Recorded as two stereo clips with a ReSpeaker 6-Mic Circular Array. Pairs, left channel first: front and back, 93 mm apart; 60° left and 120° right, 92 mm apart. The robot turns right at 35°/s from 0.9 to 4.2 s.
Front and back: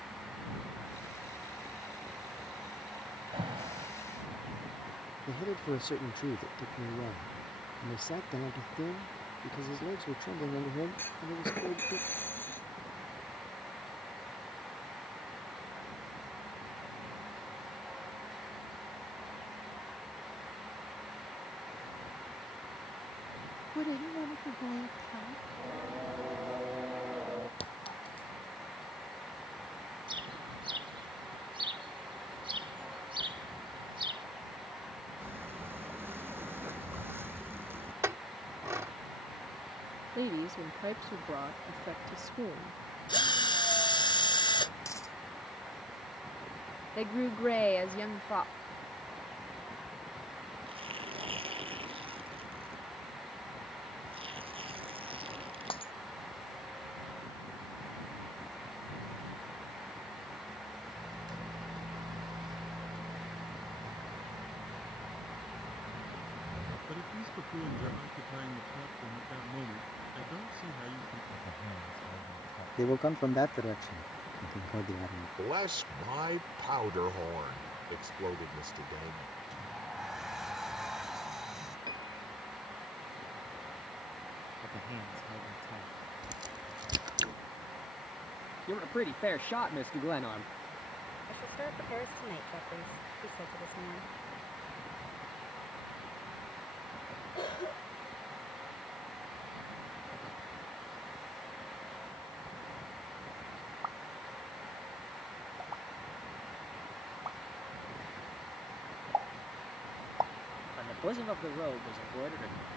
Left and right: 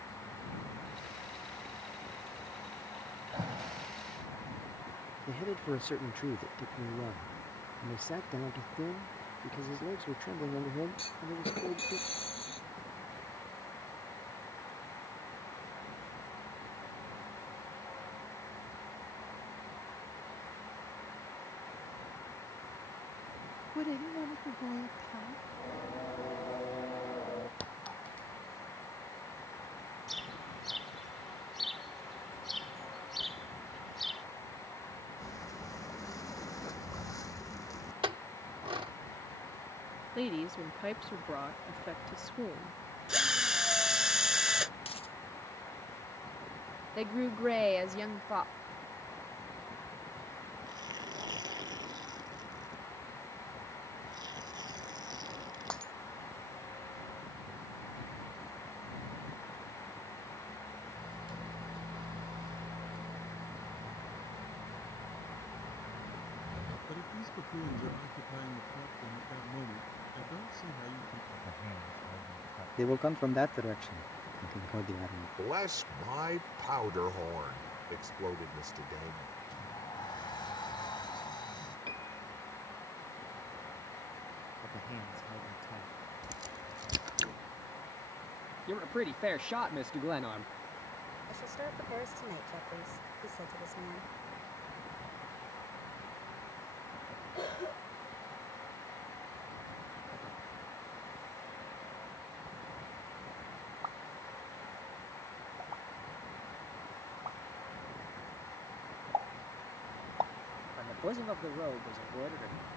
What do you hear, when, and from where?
3.3 s an alarm: 165° right; by 4.0 s 145° right
5.3 s a man speaking: 10° right
11.0 s a clunk: 70° left
23.8 s a woman speaking: 25° left
25.5 s singing: 105° left
27.6 s a clink: 15° right
30.1 s a bird: 150° left
35.2 s breathing: 115° left
38.0 s a clink: 125° right
40.1 s a woman speaking: 160° left
43.1 s a drill: 35° right
44.8 s a dropped coin: 60° left
47.0 s a woman speaking: 45° right
50.7 s tearing paper: 165° right
55.7 s breaking glass: 20° right
61.0 s a microwave: 145° right
66.9 s a man speaking: 105° left
71.3 s a man speaking: 5° right
72.8 s a man speaking: 20° right
75.4 s a man speaking: 160° right
79.5 s a sliding door: 95° left
81.9 s a piano: 140° right
84.6 s a man speaking: 120° left
86.2 s a crack: 150° right
88.7 s a man speaking: 50° right
91.3 s a woman speaking: 70° right
97.3 s a cough: 30° left
103.8 s a pop: 130° right
110.8 s a man speaking: 100° right